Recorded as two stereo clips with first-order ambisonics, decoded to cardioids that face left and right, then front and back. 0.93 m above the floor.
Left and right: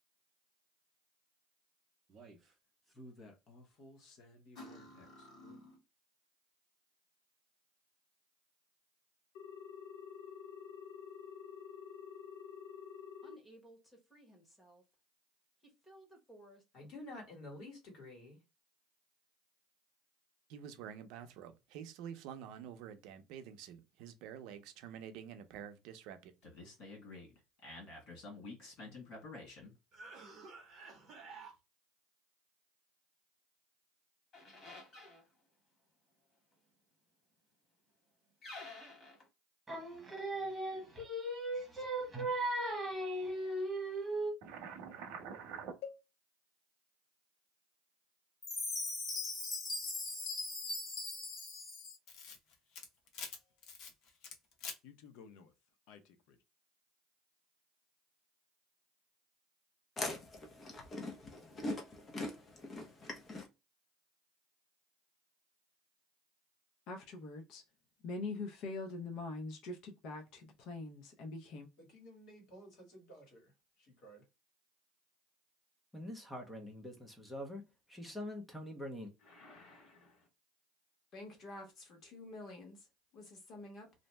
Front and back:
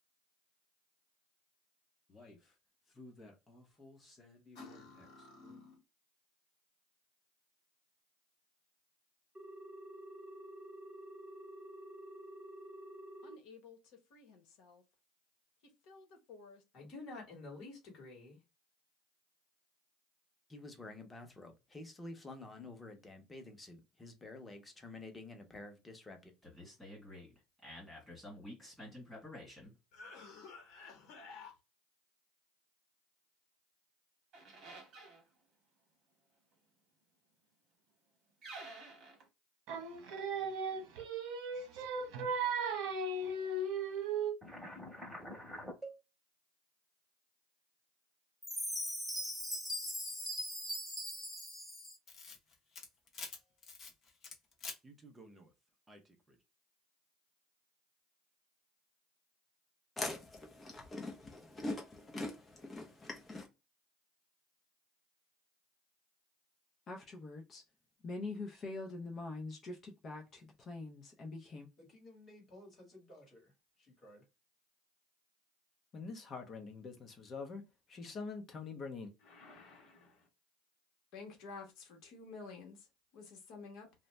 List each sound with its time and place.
2.1 s a man speaking: 55° right, 0.7 m; by 5.5 s 95° left, 1.6 m
4.5 s cutlery clinking: 40° left, 1.6 m
9.3 s a ringtone: 95° left, 0.9 m
13.2 s a woman speaking: 10° left, 1.0 m
16.7 s a man speaking: 50° left, 1.4 m
20.5 s a man speaking: 80° right, 0.5 m
26.4 s a man speaking: 90° left, 1.9 m
29.9 s a cough: 30° right, 0.7 m
34.3 s a squeak: 140° left, 1.0 m
39.7 s singing: 170° right, 1.1 m
44.4 s boiling: 90° right, 0.8 m
45.8 s a cowbell: 95° left, 1.2 m
48.4 s a chime: 85° left, 0.7 m
52.1 s a camera shutter: 60° left, 0.7 m
54.8 s a man speaking: 100° left, 0.5 m
60.0 s chewing: 60° left, 0.6 m
66.9 s a woman speaking: 60° left, 0.5 m
71.8 s a man speaking: 65° left, 1.6 m
75.9 s a man speaking: 15° left, 0.6 m
79.2 s a whoosh: 45° left, 1.4 m
81.1 s a woman speaking: 35° left, 1.1 m